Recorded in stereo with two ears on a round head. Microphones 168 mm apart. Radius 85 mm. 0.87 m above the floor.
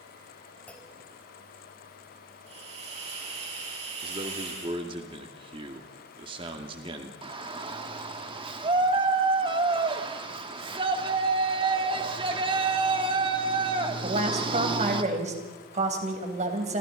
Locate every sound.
0.7 s a clunk: 10° left (ahead or behind), 4 m
2.5 s a hiss: 35° right (ahead or behind), 6.5 m
4.0 s a man speaking: 25° right (ahead or behind), 2 m
7.2 s a shout: 30° right (ahead or behind), 2.5 m
14.0 s a woman speaking: 40° right (ahead or behind), 4 m